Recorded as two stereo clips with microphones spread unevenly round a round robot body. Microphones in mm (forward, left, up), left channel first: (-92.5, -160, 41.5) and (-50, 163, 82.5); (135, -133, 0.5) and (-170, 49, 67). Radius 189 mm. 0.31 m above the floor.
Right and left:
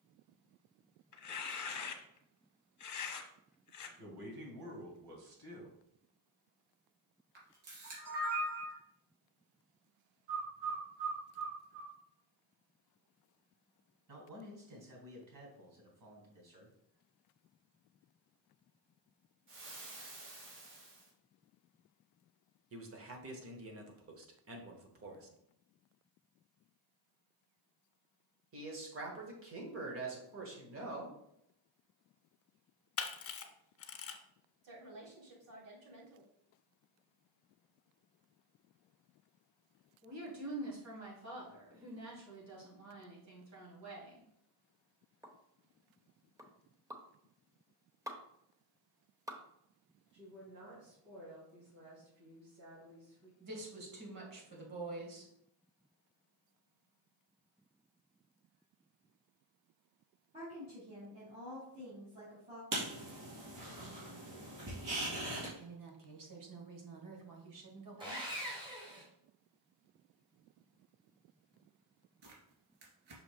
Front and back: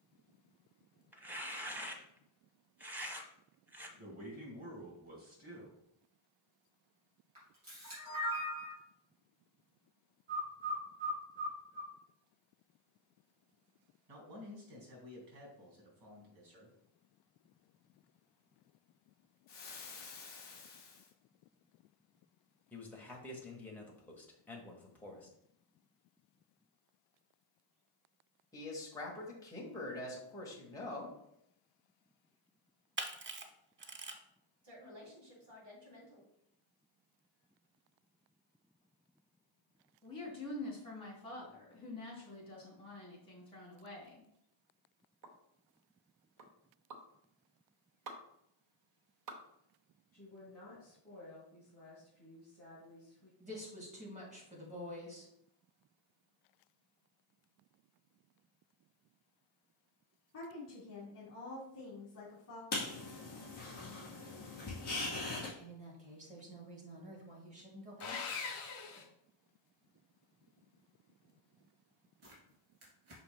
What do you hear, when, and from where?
1.1 s tearing paper: 120° right, 1.0 m
4.0 s a man speaking: 80° left, 2.5 m
7.3 s a camera shutter: 75° left, 3 m
10.3 s a bird: 75° left, 1.9 m
14.1 s a man speaking: 105° left, 4 m
19.5 s frying: 25° left, 1.2 m
22.7 s a man speaking: 40° left, 1.2 m
28.5 s a man speaking: 35° left, 1.3 m
33.0 s a camera shutter: 150° right, 0.9 m
34.6 s a woman speaking: 100° left, 3 m
40.0 s a woman speaking: 40° left, 2.5 m
45.2 s a pop: 165° left, 1.1 m
50.1 s a woman speaking: 45° left, 3 m
53.4 s a woman speaking: 75° left, 2.5 m
60.3 s a woman speaking: 10° left, 2 m
62.7 s writing: 35° left, 2.5 m
65.6 s a woman speaking: 75° left, 1.8 m
68.0 s sawing: 5° left, 1.3 m
72.2 s tearing paper: 90° left, 2 m